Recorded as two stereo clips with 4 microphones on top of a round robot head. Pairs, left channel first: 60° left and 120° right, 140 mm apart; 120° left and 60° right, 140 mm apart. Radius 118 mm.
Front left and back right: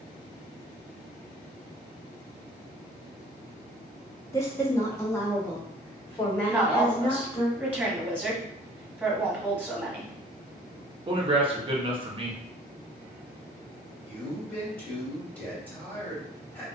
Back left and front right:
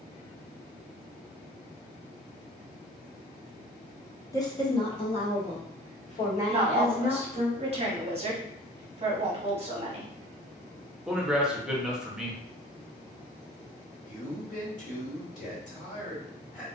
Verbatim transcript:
This is not allowable, for Not magic all has of us, not the... returned the wizard, for it won't hold so many. Phonographs are good enough for me. You've been too dead tired.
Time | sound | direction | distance
4.3 | a woman speaking | 95° left | 1.0 m
6.5 | a woman speaking | 45° right | 1.1 m
11.1 | a man speaking | 140° right | 0.9 m
14.0 | a man speaking | 135° left | 2.0 m